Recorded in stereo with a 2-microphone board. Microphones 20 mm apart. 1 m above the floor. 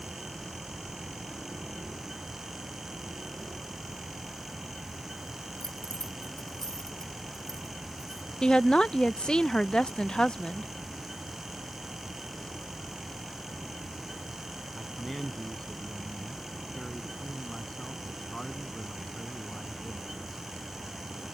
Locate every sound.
5.6 s keys jangling: 20° left (ahead or behind)
8.4 s a woman speaking: 40° left (ahead or behind)
14.8 s a man speaking: 30° left (ahead or behind)